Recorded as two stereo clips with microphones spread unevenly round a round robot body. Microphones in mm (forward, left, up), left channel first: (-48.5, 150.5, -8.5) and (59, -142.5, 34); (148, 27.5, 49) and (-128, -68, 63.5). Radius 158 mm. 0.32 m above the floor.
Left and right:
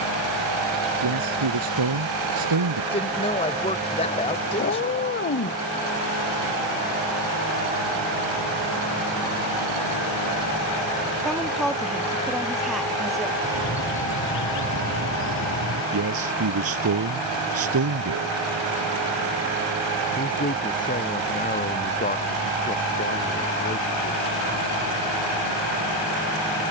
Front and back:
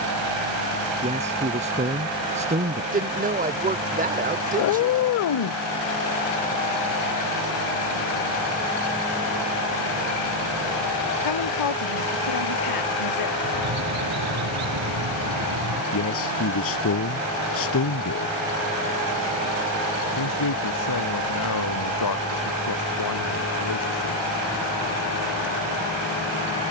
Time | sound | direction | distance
1.0 | a man speaking | 95° right | ?
2.9 | a woman speaking | 155° left | ?
4.6 | a cat meowing | 50° left | ?
11.2 | a woman speaking | 20° left | ?
13.4 | a bird | 160° left | ?
15.9 | a man speaking | 25° right | ?
20.2 | a man speaking | 45° left | ?